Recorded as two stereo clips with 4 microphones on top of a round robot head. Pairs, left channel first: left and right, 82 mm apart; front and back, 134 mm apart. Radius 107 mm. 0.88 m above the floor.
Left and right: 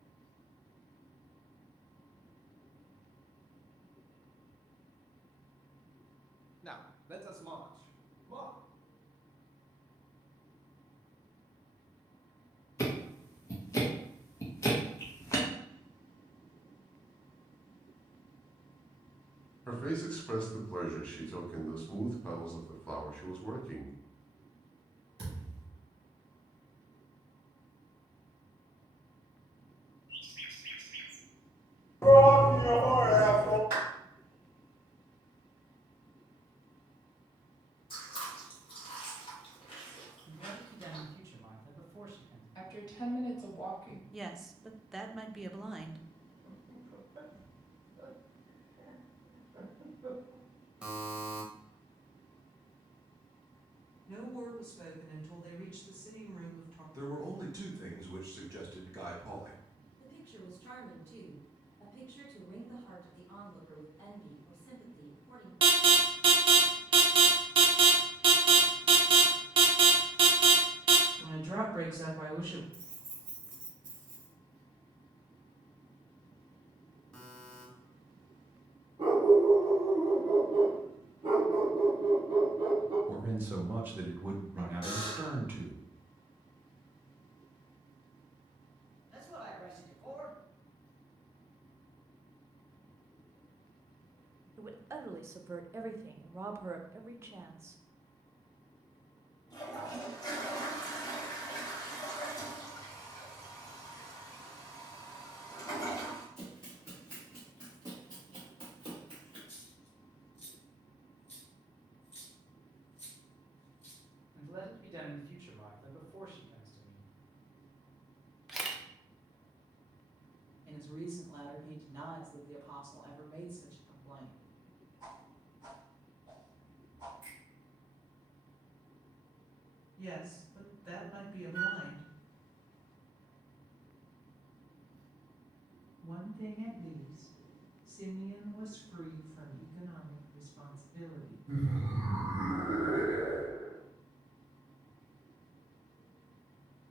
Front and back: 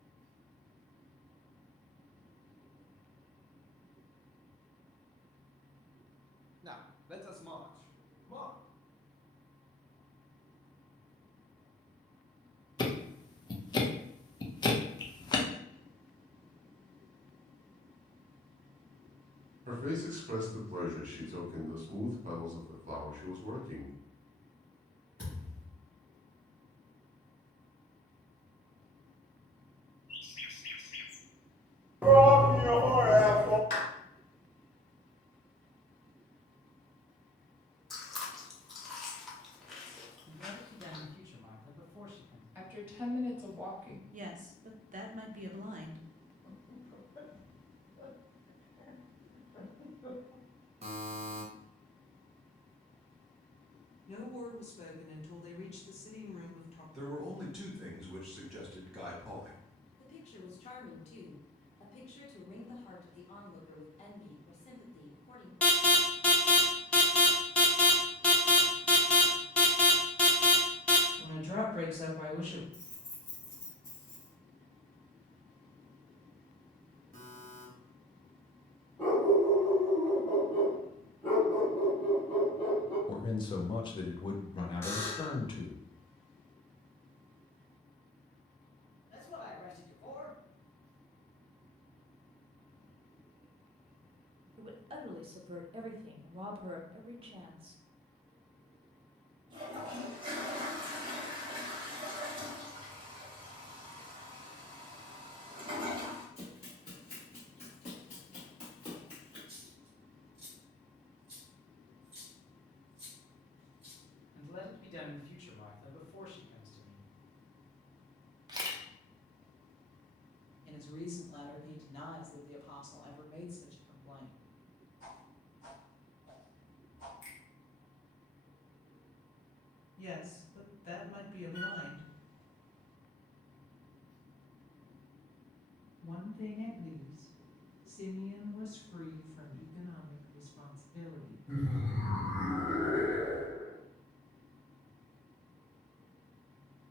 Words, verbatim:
Now, let us march. Come on. Her face expressed the pleasure she took in the smooth petals of the flower she was working. After ten minutes of walking. Yes, but that might be a blind. No word was spoken until they reached the sitting room of Tarquin. There were only two things which suggested Guy Polly. The picture was charming, too. A picture to wring the heart of the onlooker with envy or sympathy, according to... When a drop breaks up, I wish it... so much that it would run out of the stern tube. That's what I arrested you for. It would utterly subvert everything, rob her of every chance. Let it be done in the future, Martha, before she comes to me. In his recent letter, he denies that the apostle ever made such a complaint. Yes, but that might be a blind. One thing at least, Simeon was free from economic responsibility.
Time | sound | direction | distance
6.6 | a man speaking | 155° left | 0.5 m
12.8 | ticking | 50° left | 0.6 m
19.7 | a man speaking | 165° left | 1.0 m
25.2 | a thud | 80° right | 1.1 m
30.1 | a bird | 25° right | 1.1 m
32.0 | a shout | 105° left | 0.5 m
33.7 | a clap | 20° right | 1.4 m
37.9 | chewing | 85° left | 0.8 m
40.3 | a man speaking | 125° right | 1.0 m
42.5 | a woman speaking | 105° left | 1.2 m
44.1 | a woman speaking | 175° right | 0.5 m
46.4 | laughter | 60° right | 0.7 m
50.8 | a buzzer | 165° right | 0.8 m
54.1 | a woman speaking | 15° left | 0.9 m
56.9 | a man speaking | 95° right | 1.2 m
60.0 | a woman speaking | 25° left | 0.8 m
65.6 | an alarm | 85° right | 0.6 m
71.2 | a woman speaking | 30° right | 0.9 m
72.7 | keys jangling | 70° right | 0.7 m
77.1 | a buzzer | 170° left | 0.9 m
79.0 | a dog barking | 75° right | 0.7 m
83.1 | a man speaking | 35° right | 0.6 m
84.8 | a buzzer | 70° left | 0.6 m
89.1 | a man speaking | 15° right | 1.5 m
94.6 | a woman speaking | 145° right | 0.6 m
99.5 | a toilet flushing | 130° left | 1.0 m
106.4 | running footsteps | 55° left | 1.0 m
109.5 | a dropped coin | 150° left | 1.1 m
114.3 | a man speaking | 30° right | 1.1 m
118.5 | a camera shutter | 175° right | 0.6 m
120.7 | a woman speaking | 30° right | 1.1 m
125.0 | a whoosh | 40° right | 1.3 m
127.2 | a finger snap | 25° right | 1.0 m
130.0 | a woman speaking | 20° right | 1.5 m
131.5 | a flute | 15° right | 0.9 m
136.0 | a woman speaking | 35° right | 0.8 m
141.5 | laughter | 85° right | 1.3 m